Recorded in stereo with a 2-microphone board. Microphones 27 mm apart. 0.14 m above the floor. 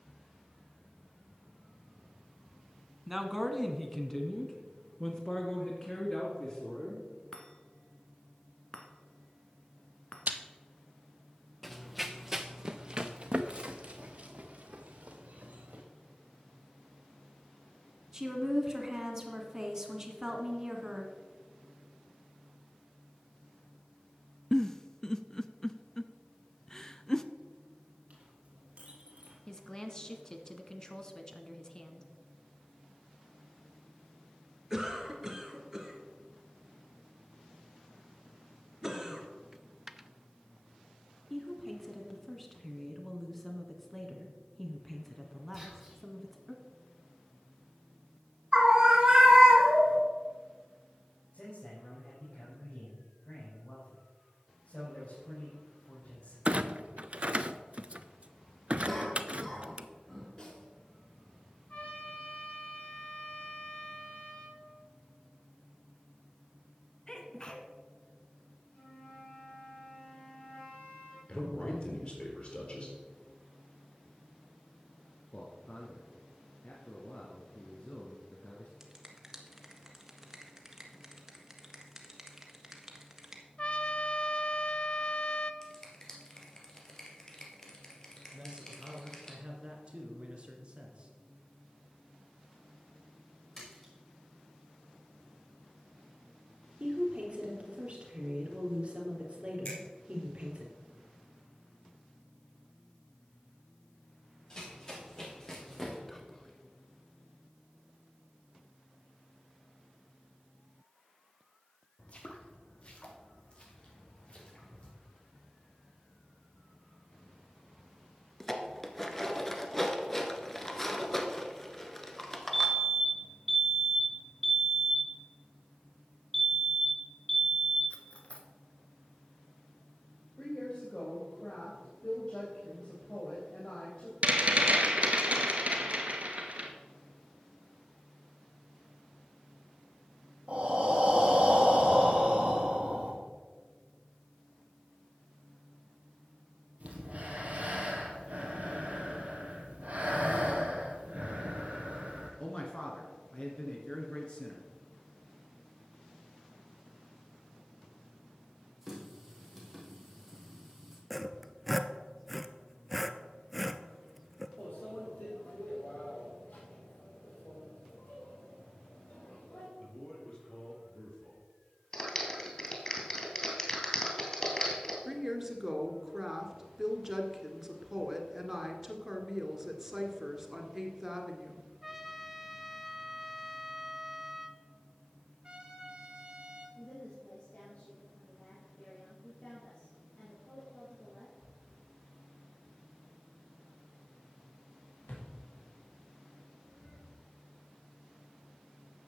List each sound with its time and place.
3.1 s a man speaking: 10° right (ahead or behind), 1.3 m; by 7.0 s 40° left (ahead or behind), 3 m
7.3 s a chime: 30° left (ahead or behind), 1.5 m
10.3 s chewing: 70° right (ahead or behind), 0.9 m
11.6 s running footsteps: 10° left (ahead or behind), 1.0 m; by 15.8 s 65° right (ahead or behind), 2.5 m
18.1 s a woman speaking: 20° right (ahead or behind), 1.7 m
24.5 s a giggle: 20° left (ahead or behind), 0.5 m
28.1 s a clink: 50° right (ahead or behind), 3 m
29.5 s a woman speaking: 25° left (ahead or behind), 1.2 m
34.7 s a cough: 20° right (ahead or behind), 2.5 m
39.5 s a dropped coin: 10° right (ahead or behind), 0.5 m
41.3 s a woman speaking: 10° left (ahead or behind), 1.3 m
45.5 s whispering: centre (ahead or behind), 3.5 m
48.5 s a scream: 30° right (ahead or behind), 1.6 m
51.3 s a man speaking: 55° left (ahead or behind), 5 m
56.5 s a clunk: 45° right (ahead or behind), 0.5 m
58.9 s a cough: 5° left (ahead or behind), 5 m
60.4 s a snare drum: 35° left (ahead or behind), 4 m
61.7 s a trumpet: 55° left (ahead or behind), 5.5 m
67.1 s a sneeze: 30° left (ahead or behind), 1.5 m
68.7 s a flute: 55° left (ahead or behind), 4 m
71.3 s a man speaking: 50° left (ahead or behind), 4 m
75.3 s a man speaking: 50° left (ahead or behind), 1.7 m
78.8 s a finger snap: 15° right (ahead or behind), 1.5 m
83.6 s a trumpet: 40° left (ahead or behind), 0.6 m
85.6 s a finger snap: 20° left (ahead or behind), 2.5 m
88.3 s a man speaking: 40° right (ahead or behind), 2.5 m
93.6 s a splash: 15° left (ahead or behind), 5 m
96.8 s a woman speaking: 45° right (ahead or behind), 3.5 m
99.7 s a finger snap: 70° left (ahead or behind), 3.5 m
104.5 s running footsteps: 25° left (ahead or behind), 5 m; by 106.0 s 15° left (ahead or behind), 4 m
106.1 s whispering: 10° left (ahead or behind), 1.1 m
112.0 s footsteps: 50° left (ahead or behind), 1.9 m; by 114.9 s 35° left (ahead or behind), 4.5 m
118.4 s dishes clattering: 10° left (ahead or behind), 1.3 m
122.5 s a fire alarm: 10° left (ahead or behind), 3.5 m
127.9 s cutlery clinking: 45° left (ahead or behind), 1.1 m
130.4 s a woman speaking: 50° left (ahead or behind), 4 m
134.2 s a rattle: 55° right (ahead or behind), 1.7 m
140.5 s breathing: 50° right (ahead or behind), 3 m
146.8 s breathing: 60° right (ahead or behind), 2.5 m
152.4 s a man speaking: 45° left (ahead or behind), 2.0 m
158.8 s a running tap: 10° right (ahead or behind), 4 m
161.1 s sawing: 5° right (ahead or behind), 0.7 m
164.6 s a microwave: 70° left (ahead or behind), 3.5 m
169.8 s a man speaking: 30° left (ahead or behind), 3.5 m
171.9 s a clap: 25° left (ahead or behind), 2.5 m
175.1 s a woman speaking: 10° right (ahead or behind), 1.8 m
181.8 s a trumpet: 5° right (ahead or behind), 1.1 m
185.4 s a trumpet: 35° right (ahead or behind), 2.5 m
186.8 s a woman speaking: 55° left (ahead or behind), 3 m
191.4 s a thud: 80° left, 4 m